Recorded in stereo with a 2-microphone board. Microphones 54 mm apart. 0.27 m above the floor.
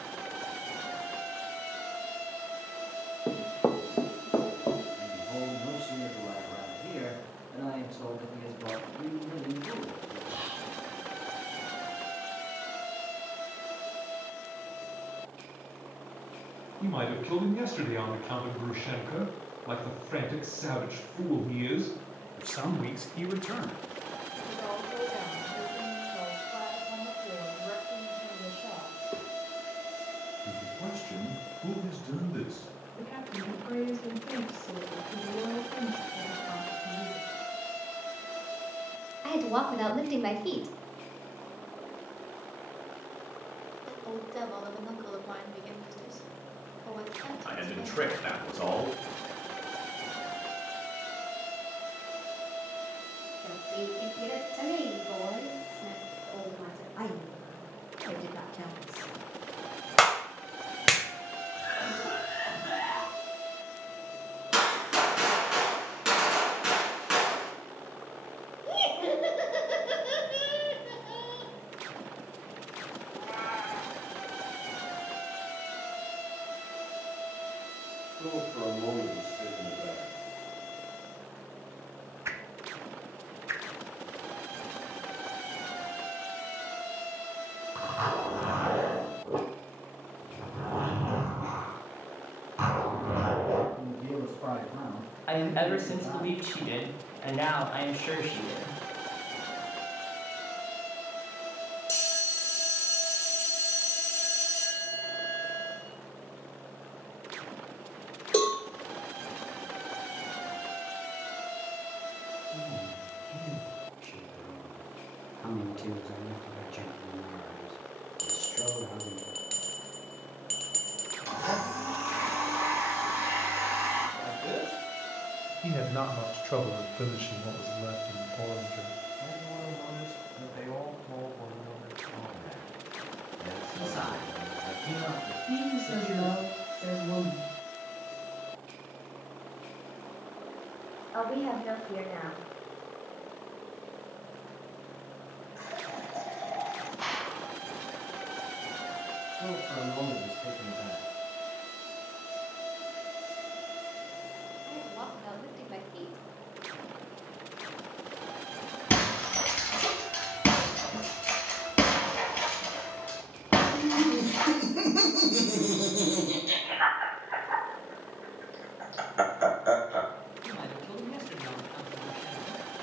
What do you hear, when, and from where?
3.3 s running footsteps: 25° left (ahead or behind), 0.9 m; by 4.8 s 75° left (ahead or behind), 1.6 m
5.0 s a man speaking: 10° left (ahead or behind), 2.5 m
10.3 s whispering: 35° right (ahead or behind), 2.5 m
16.8 s a man speaking: 40° right (ahead or behind), 3 m
22.4 s a man speaking: 20° left (ahead or behind), 1.0 m
24.4 s a woman speaking: 15° left (ahead or behind), 0.9 m
29.1 s footsteps: 30° left (ahead or behind), 1.5 m
30.4 s a man speaking: 10° left (ahead or behind), 1.8 m
33.0 s a woman speaking: 5° left (ahead or behind), 1.5 m
39.2 s a woman speaking: 5° right (ahead or behind), 1.0 m
43.9 s a woman speaking: centre (ahead or behind), 1.0 m
47.5 s a man speaking: 5° left (ahead or behind), 1.6 m
53.4 s a woman speaking: 60° right (ahead or behind), 1.8 m
57.0 s a woman speaking: 35° left (ahead or behind), 1.2 m
60.0 s a clap: centre (ahead or behind), 0.8 m
61.6 s a cough: 50° left (ahead or behind), 1.9 m
64.5 s a gunshot: 10° right (ahead or behind), 2.5 m
68.7 s laughter: 20° left (ahead or behind), 1.3 m
73.1 s a cat meowing: 25° right (ahead or behind), 3 m
78.2 s a man speaking: 65° right (ahead or behind), 3.5 m
82.2 s a whoosh: 55° right (ahead or behind), 0.5 m
87.8 s a zipper: 50° right (ahead or behind), 2.5 m
93.7 s a man speaking: 60° right (ahead or behind), 4.5 m
95.3 s a woman speaking: 40° left (ahead or behind), 1.3 m
101.9 s a bell: 45° left (ahead or behind), 1.5 m
108.3 s a cowbell: 20° left (ahead or behind), 3 m
112.5 s a man speaking: 5° left (ahead or behind), 1.7 m
118.2 s a bell: 5° left (ahead or behind), 1.1 m
121.2 s a blender: 60° right (ahead or behind), 3.5 m
124.2 s a man speaking: 55° right (ahead or behind), 2.5 m
125.6 s a man speaking: 25° left (ahead or behind), 0.9 m
129.2 s a man speaking: 50° left (ahead or behind), 1.9 m
133.7 s a man speaking: 10° right (ahead or behind), 3 m
135.5 s a woman speaking: 60° right (ahead or behind), 4.5 m
141.1 s a woman speaking: 30° left (ahead or behind), 1.2 m
145.6 s a running tap: 55° right (ahead or behind), 4 m
147.0 s a gunshot: centre (ahead or behind), 0.7 m
149.4 s a man speaking: 10° left (ahead or behind), 3 m
154.7 s a woman speaking: 5° right (ahead or behind), 1.1 m
158.9 s breaking glass: 30° left (ahead or behind), 3 m
163.6 s laughter: 50° right (ahead or behind), 4 m
170.4 s a man speaking: 20° left (ahead or behind), 2 m